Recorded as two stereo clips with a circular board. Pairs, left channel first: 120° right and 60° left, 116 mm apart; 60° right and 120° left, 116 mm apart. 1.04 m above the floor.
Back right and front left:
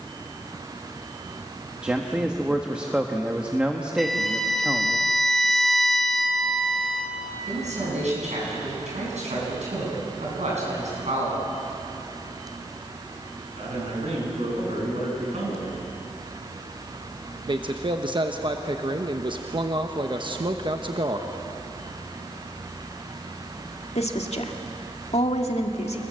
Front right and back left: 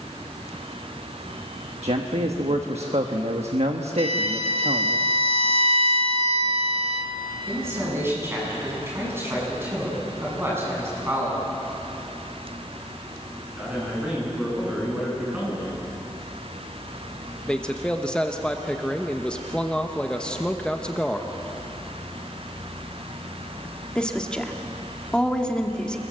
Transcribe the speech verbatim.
Gently as the words were spoken, there was no mistaking that the tone. In this animation chapter, we tried to strike a tone, but what is hard to follow. I have my ring for ordering whatever from them. Bates had failed to satisfy Pickering and was flung off like a smoked-out cigar. This was Jack, always an enthusiast.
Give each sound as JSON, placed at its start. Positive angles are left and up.
{"t": 1.8, "sound": "a man speaking", "azimuth_deg": 140, "distance_m": 1.3}
{"t": 4.0, "sound": "a violin", "azimuth_deg": 150, "distance_m": 1.3}
{"t": 7.5, "sound": "a man speaking", "azimuth_deg": 50, "distance_m": 9.0}
{"t": 13.6, "sound": "a man speaking", "azimuth_deg": 40, "distance_m": 9.0}
{"t": 17.5, "sound": "a man speaking", "azimuth_deg": 20, "distance_m": 1.1}
{"t": 23.9, "sound": "a woman speaking", "azimuth_deg": -145, "distance_m": 1.9}